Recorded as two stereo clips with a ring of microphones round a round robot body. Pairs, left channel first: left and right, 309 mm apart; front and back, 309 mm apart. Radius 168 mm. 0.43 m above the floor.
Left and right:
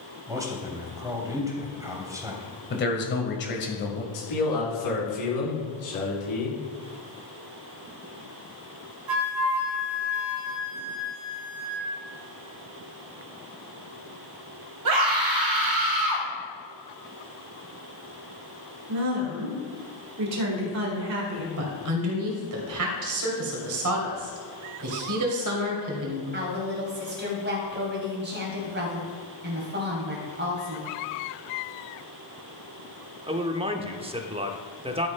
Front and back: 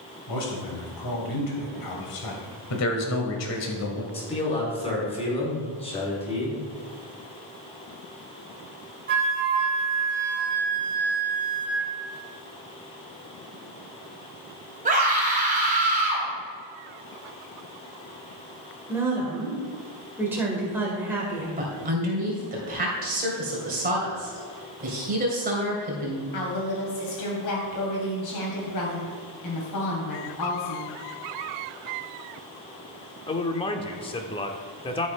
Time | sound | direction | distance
0.3 | a man speaking | 10° right | 2.5 m
2.7 | a man speaking | 35° left | 1.9 m
4.1 | a man speaking | 70° left | 4.5 m
9.1 | a flute | 120° right | 2.0 m
14.8 | a scream | 115° right | 3 m
18.9 | a woman speaking | 100° right | 2.0 m
21.6 | a woman speaking | 115° right | 2.5 m
26.3 | a woman speaking | 35° right | 2.5 m
33.3 | a man speaking | 45° right | 0.8 m